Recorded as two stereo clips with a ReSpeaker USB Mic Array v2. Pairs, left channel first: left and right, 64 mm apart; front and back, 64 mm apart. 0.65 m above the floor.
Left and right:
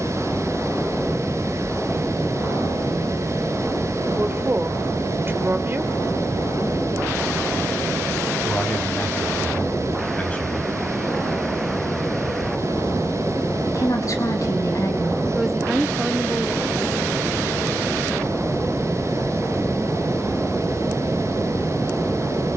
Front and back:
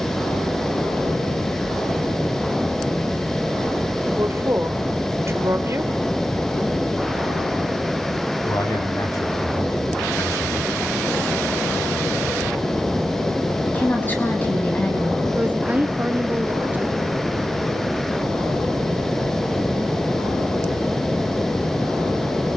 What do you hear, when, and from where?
4.2 s a woman speaking: 140° right, 2.5 m
8.4 s a man speaking: 20° left, 5 m
13.7 s a woman speaking: 60° left, 5 m
15.3 s a woman speaking: 175° right, 0.8 m